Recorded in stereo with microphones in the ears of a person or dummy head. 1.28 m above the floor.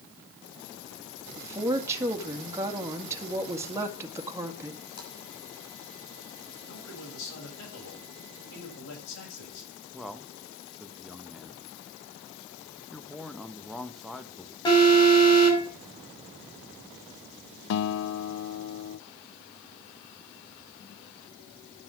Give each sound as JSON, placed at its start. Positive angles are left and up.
{"t": 1.4, "sound": "a woman speaking", "side_deg": -10, "distance_m": 1.8}
{"t": 5.0, "sound": "a splash", "side_deg": 40, "distance_m": 6.0}
{"t": 6.7, "sound": "a man speaking", "side_deg": 70, "distance_m": 7.5}
{"t": 9.9, "sound": "a man speaking", "side_deg": -5, "distance_m": 1.6}
{"t": 14.7, "sound": "an alarm", "side_deg": 20, "distance_m": 5.5}
{"t": 17.7, "sound": "a guitar", "side_deg": 70, "distance_m": 0.6}